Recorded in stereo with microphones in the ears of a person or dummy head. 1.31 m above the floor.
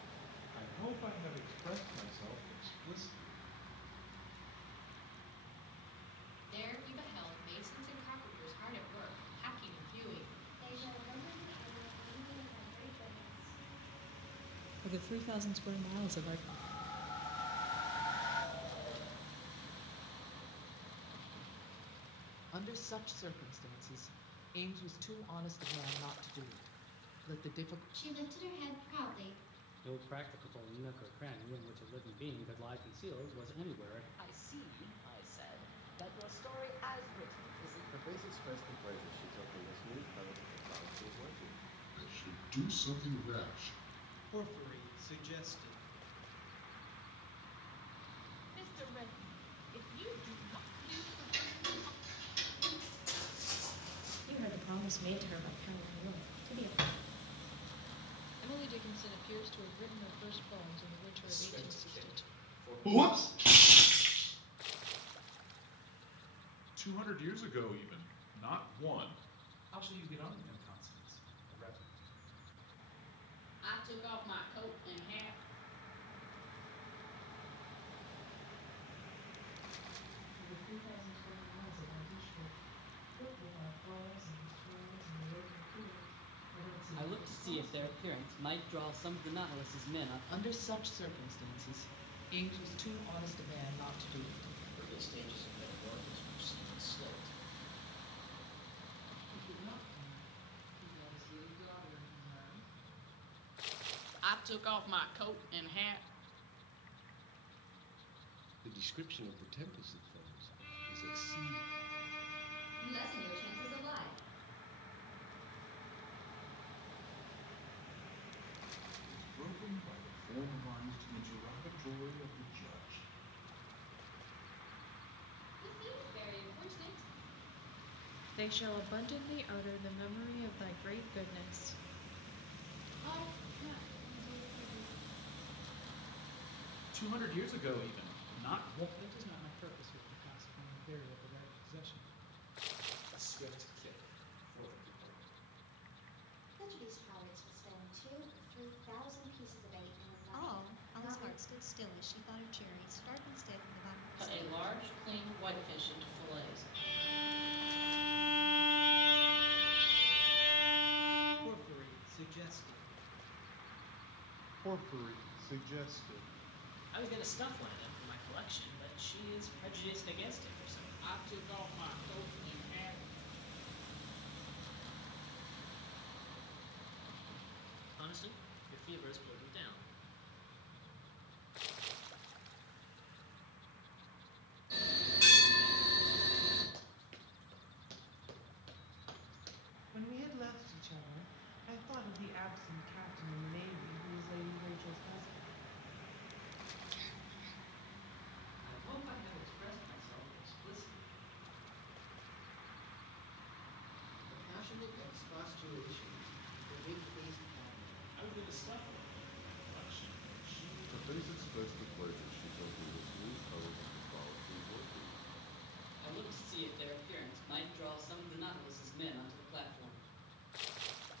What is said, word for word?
I hope I have expressed myself explicitly. There we beheld masons and carpenters hard at work, hacking and hewing. They showed numbers of angles moving and had great buildings. Over three thousand square miles of art. Under such circumstances, Ames was too honest a man not to do it. Let the difficult... She lifted her head proudly. No practicable nook or cranny in which a living being could lie concealed was anywhere. I see, I said, that your story as written isn't... Her face's first composure she took from the smooth curves of her tongue. She was working. I should do something rash. Porphyry suggested. Mister Redmead, if you do not leave the room... You heard the promise made to her by Count O'Neill to be a... Emily Dickinson appears to have written her first poems in the winter of eighteen sixty-two. Whoops! Two hundred years ago, even. Not one. How shall you get on with him, Constance? A rebel. I took off my coat and hat. Over three thousand square miles of our district, what with our falls and swells and the work in the field, I don't see... I looked to see if their appearance might draw some of the Nautilus's men up. Under such circumstances, Ames was too honest a man not to do it. Early stages of metamorphism were seen in slate. He could not now. He had his little daughter in his arms. I took off my coat and hat. The description of the tempest that follows is exceeding. You lessen your chances of life. Was broken by the formalized interrogatory of the judge. This is very unfortunate. They shall abundantly utter the memory of thy great goodness. I can't, my dear Frederick. Two hundred years ago, even. Not one. That is not my purpose with to pass upon the theory of the right of possession. A swift kick. Fourth of the poet. Such of these pirates will spend two or three thousand pieces of eight in a night. Oh, Alice's heart stood still as she thought of Cherry, stark and stiff in the bottom of the Cut stage. A large, cleaned whitefish into fillets. Porphyry suggested. Porphyry suggested. I was going to snuff one of them for my collection, but she is prejudiced against it for some reason. I took off my coat and hat. Honestly, your fever has pulled you down. When we had left each other, I thought of the absent captain in the Navy who was Lady Rachel's husband. I hope I have expressed myself explicitly. The passionate expostulations of the big-faced cabman. I was going to stuff one of them for my collection, but she... Her face expressed the pleasure she took in the smooth curls of her thumb. She was working. I looked to see if their appearance might draw some of the Nautilus's men onto the platform.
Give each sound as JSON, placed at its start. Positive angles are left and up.
{"t": 0.5, "sound": "a man speaking", "side_deg": 65, "distance_m": 2.0}
{"t": 6.5, "sound": "a woman speaking", "side_deg": 45, "distance_m": 3.5}
{"t": 10.6, "sound": "a woman speaking", "side_deg": 20, "distance_m": 5.5}
{"t": 14.8, "sound": "a woman speaking", "side_deg": -30, "distance_m": 0.6}
{"t": 16.5, "sound": "a whoosh", "side_deg": 25, "distance_m": 3.5}
{"t": 22.5, "sound": "a woman speaking", "side_deg": 15, "distance_m": 0.7}
{"t": 27.9, "sound": "a woman speaking", "side_deg": 40, "distance_m": 4.5}
{"t": 29.8, "sound": "a man speaking", "side_deg": 0, "distance_m": 0.7}
{"t": 34.2, "sound": "a man speaking", "side_deg": 15, "distance_m": 0.9}
{"t": 37.9, "sound": "a man speaking", "side_deg": -20, "distance_m": 0.8}
{"t": 42.0, "sound": "a man speaking", "side_deg": 40, "distance_m": 4.0}
{"t": 44.3, "sound": "a man speaking", "side_deg": 65, "distance_m": 1.4}
{"t": 48.5, "sound": "a woman speaking", "side_deg": 5, "distance_m": 1.5}
{"t": 50.9, "sound": "ticking", "side_deg": -60, "distance_m": 3.5}
{"t": 52.8, "sound": "footsteps", "side_deg": 15, "distance_m": 3.5}
{"t": 54.3, "sound": "a woman speaking", "side_deg": -75, "distance_m": 1.2}
{"t": 56.8, "sound": "a thud", "side_deg": -20, "distance_m": 2.5}
{"t": 58.4, "sound": "a woman speaking", "side_deg": 35, "distance_m": 0.7}
{"t": 61.2, "sound": "a man speaking", "side_deg": 20, "distance_m": 5.0}
{"t": 62.9, "sound": "breaking glass", "side_deg": -10, "distance_m": 1.5}
{"t": 66.8, "sound": "a man speaking", "side_deg": 60, "distance_m": 1.0}
{"t": 69.7, "sound": "a man speaking", "side_deg": -10, "distance_m": 3.0}
{"t": 73.6, "sound": "a woman speaking", "side_deg": 40, "distance_m": 3.0}
{"t": 80.4, "sound": "a woman speaking", "side_deg": 25, "distance_m": 6.0}
{"t": 87.0, "sound": "a man speaking", "side_deg": -25, "distance_m": 0.7}
{"t": 90.3, "sound": "a woman speaking", "side_deg": 55, "distance_m": 1.8}
{"t": 94.8, "sound": "a man speaking", "side_deg": 30, "distance_m": 5.0}
{"t": 99.3, "sound": "a woman speaking", "side_deg": -35, "distance_m": 4.0}
{"t": 104.2, "sound": "a woman speaking", "side_deg": -70, "distance_m": 0.8}
{"t": 108.6, "sound": "a man speaking", "side_deg": -45, "distance_m": 0.8}
{"t": 110.6, "sound": "a violin", "side_deg": 10, "distance_m": 3.0}
{"t": 112.8, "sound": "a woman speaking", "side_deg": -20, "distance_m": 5.5}
{"t": 119.1, "sound": "a man speaking", "side_deg": -20, "distance_m": 2.0}
{"t": 125.6, "sound": "a woman speaking", "side_deg": -10, "distance_m": 6.0}
{"t": 128.4, "sound": "a woman speaking", "side_deg": 55, "distance_m": 0.8}
{"t": 133.0, "sound": "a woman speaking", "side_deg": -50, "distance_m": 2.5}
{"t": 136.9, "sound": "a man speaking", "side_deg": 45, "distance_m": 1.1}
{"t": 139.0, "sound": "a man speaking", "side_deg": -45, "distance_m": 0.9}
{"t": 143.1, "sound": "a man speaking", "side_deg": -50, "distance_m": 3.0}
{"t": 146.6, "sound": "a woman speaking", "side_deg": -15, "distance_m": 4.0}
{"t": 150.3, "sound": "a woman speaking", "side_deg": 80, "distance_m": 0.9}
{"t": 154.2, "sound": "a woman speaking", "side_deg": -30, "distance_m": 3.5}
{"t": 156.7, "sound": "a violin", "side_deg": 40, "distance_m": 3.5}
{"t": 161.4, "sound": "a man speaking", "side_deg": 55, "distance_m": 0.9}
{"t": 164.6, "sound": "a man speaking", "side_deg": -15, "distance_m": 0.9}
{"t": 166.9, "sound": "a man speaking", "side_deg": 65, "distance_m": 1.6}
{"t": 171.0, "sound": "a woman speaking", "side_deg": 30, "distance_m": 4.0}
{"t": 178.0, "sound": "a man speaking", "side_deg": 65, "distance_m": 1.2}
{"t": 184.7, "sound": "a bell", "side_deg": -15, "distance_m": 4.5}
{"t": 186.7, "sound": "running footsteps", "side_deg": -20, "distance_m": 1.4}
{"t": 189.9, "sound": "a woman speaking", "side_deg": -50, "distance_m": 1.5}
{"t": 196.7, "sound": "whispering", "side_deg": -45, "distance_m": 1.0}
{"t": 198.6, "sound": "a man speaking", "side_deg": 10, "distance_m": 4.5}
{"t": 204.3, "sound": "a man speaking", "side_deg": 20, "distance_m": 4.5}
{"t": 208.2, "sound": "a man speaking", "side_deg": -40, "distance_m": 2.0}
{"t": 210.9, "sound": "a man speaking", "side_deg": 40, "distance_m": 0.9}
{"t": 216.0, "sound": "a man speaking", "side_deg": 25, "distance_m": 5.5}